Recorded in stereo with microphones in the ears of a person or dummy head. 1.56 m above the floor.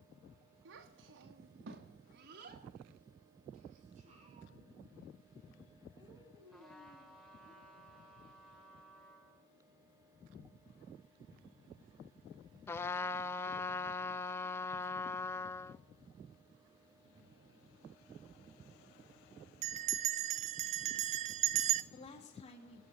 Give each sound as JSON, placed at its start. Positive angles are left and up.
{"t": 0.7, "sound": "a child speaking", "side_deg": -70, "distance_m": 1.9}
{"t": 6.5, "sound": "a trumpet", "side_deg": 5, "distance_m": 3.0}
{"t": 12.7, "sound": "a trumpet", "side_deg": 15, "distance_m": 0.5}
{"t": 19.6, "sound": "a bell", "side_deg": -45, "distance_m": 0.6}
{"t": 21.9, "sound": "a woman speaking", "side_deg": 35, "distance_m": 3.0}